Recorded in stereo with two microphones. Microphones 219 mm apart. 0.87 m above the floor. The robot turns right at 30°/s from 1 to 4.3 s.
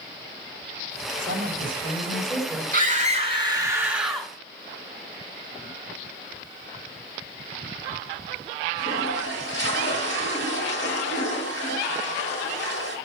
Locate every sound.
1.2 s a woman speaking: 50° right, 5 m; by 2.6 s 10° right, 5 m
2.7 s a scream: 45° right, 2.5 m; by 4.3 s 5° left, 2.5 m
8.7 s a toilet flushing: 65° left (ahead or behind), 6.5 m